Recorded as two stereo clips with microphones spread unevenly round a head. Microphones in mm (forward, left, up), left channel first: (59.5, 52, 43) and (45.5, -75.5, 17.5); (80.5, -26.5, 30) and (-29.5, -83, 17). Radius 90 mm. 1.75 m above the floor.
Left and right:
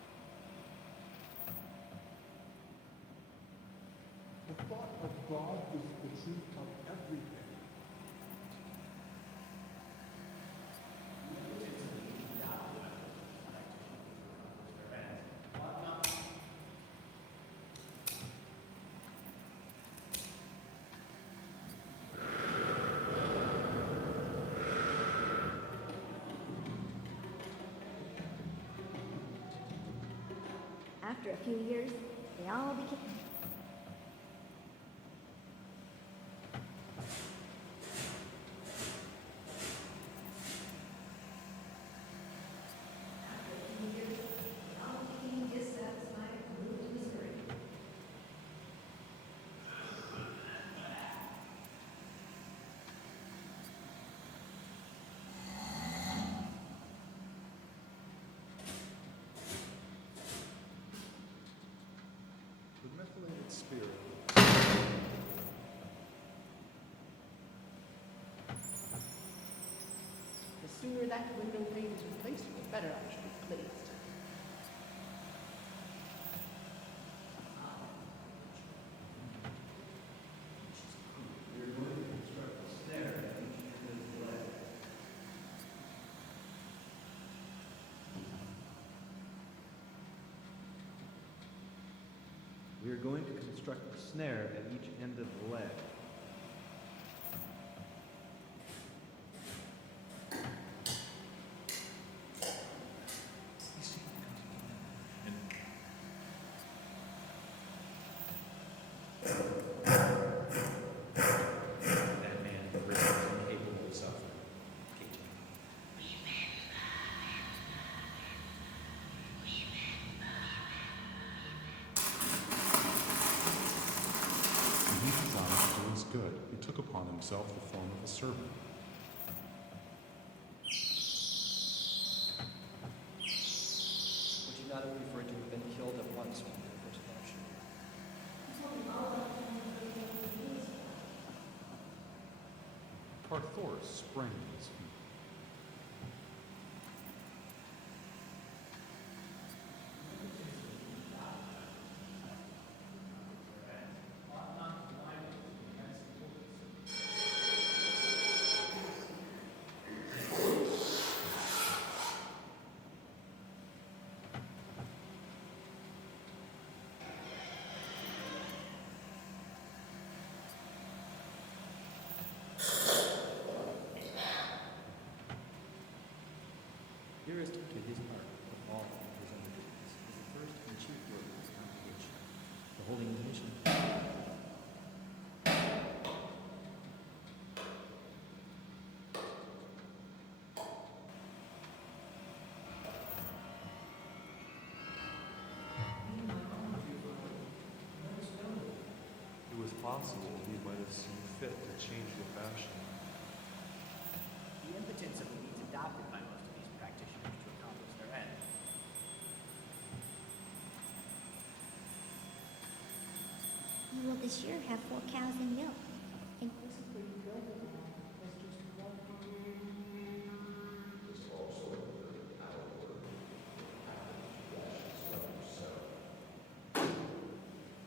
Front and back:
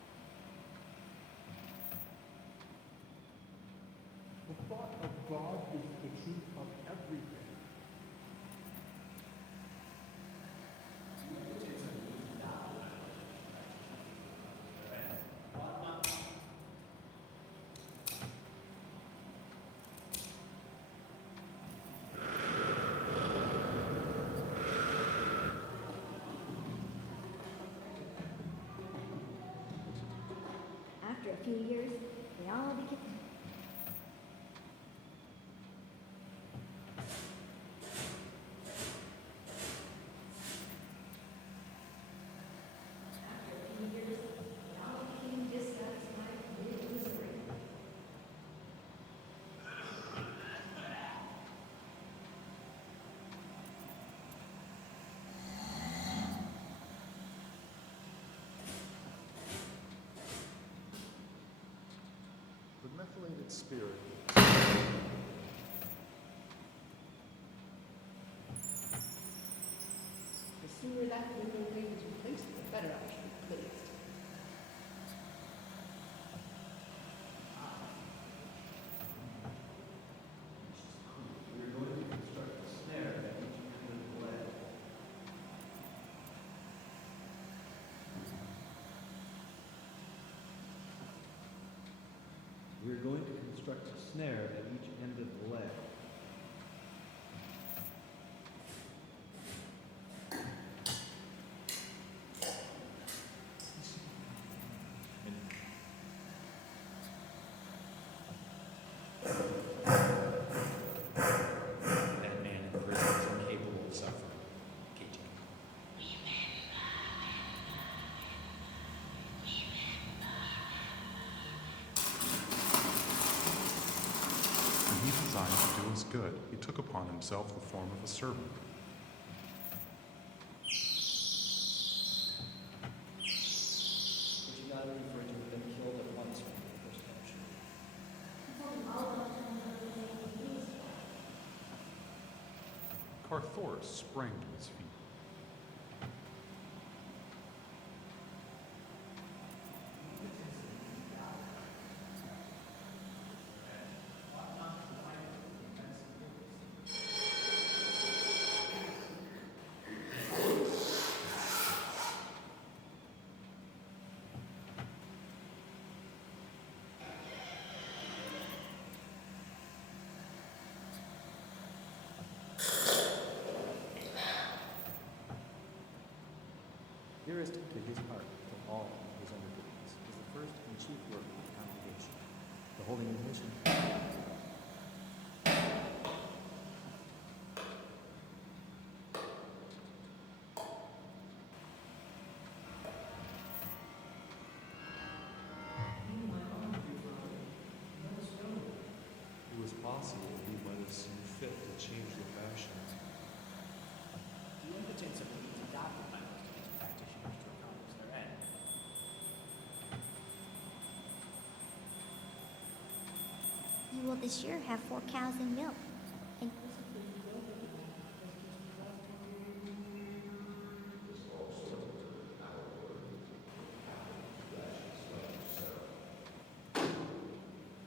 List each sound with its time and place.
4.5 s a man speaking: 125° left, 0.8 m
11.2 s a man speaking: 120° right, 3 m
16.0 s scissors: 5° right, 2.5 m
21.7 s breathing: 145° right, 0.8 m
25.6 s singing: 135° left, 1.1 m
31.0 s a woman speaking: 10° right, 0.6 m
33.1 s a snare drum: 10° left, 1.2 m
37.0 s footsteps: 120° right, 4.5 m; by 40.6 s 175° right, 3.5 m
43.2 s a woman speaking: 125° right, 3.5 m
49.6 s a cough: 55° right, 2.5 m
55.3 s snoring: 10° left, 1.6 m
58.6 s footsteps: 45° left, 1.8 m; by 60.5 s 105° left, 2.5 m
60.9 s a snare drum: 105° right, 3 m
62.8 s a man speaking: 90° right, 0.7 m
64.3 s a door slam: 130° left, 0.5 m
68.6 s a chime: 145° right, 0.5 m
70.6 s a woman speaking: 10° left, 0.8 m
77.5 s a man speaking: 125° left, 1.5 m
81.5 s a man speaking: 95° right, 3 m
88.2 s a cupboard door: 45° left, 1.2 m
92.8 s a man speaking: straight ahead, 0.6 m
98.6 s footsteps: 160° left, 2.5 m; by 100.2 s 135° left, 3 m
100.3 s footsteps: 90° right, 3 m; by 103.7 s 170° right, 2.5 m
103.8 s a man speaking: 85° left, 1.0 m
105.5 s a finger snap: 115° left, 1.2 m
109.2 s sawing: 130° left, 0.9 m
112.1 s a man speaking: 135° right, 1.0 m
115.6 s whispering: 105° right, 1.4 m
122.0 s crumpling: 15° right, 1.5 m
124.9 s a man speaking: 60° right, 0.6 m
130.6 s a bird: 80° right, 3 m
134.5 s a man speaking: 5° right, 1.5 m
138.5 s a woman speaking: 75° right, 3 m
143.2 s a man speaking: 50° right, 0.5 m
149.9 s a man speaking: 165° right, 2.5 m
156.9 s a bell: 105° right, 4 m
158.7 s a zipper: 30° right, 1.8 m
160.6 s a zipper: 125° right, 1.6 m
167.0 s a squeak: 140° left, 2 m
172.6 s a gasp: 60° right, 3.5 m
177.3 s a man speaking: 90° right, 0.9 m
183.7 s hammering: 135° right, 1.4 m
186.0 s chopping: 85° right, 3 m
192.7 s a chime: 75° left, 0.7 m
196.0 s a man speaking: 30° right, 4 m
199.5 s a man speaking: 15° left, 0.8 m
204.6 s a man speaking: 15° right, 1.3 m
208.4 s a bell: 70° right, 3 m
213.9 s a woman speaking: 65° right, 0.6 m
216.6 s a woman speaking: 170° left, 0.9 m
219.1 s singing: 25° left, 1.4 m
221.1 s a man speaking: 145° left, 2.5 m
226.7 s a gunshot: 85° left, 0.5 m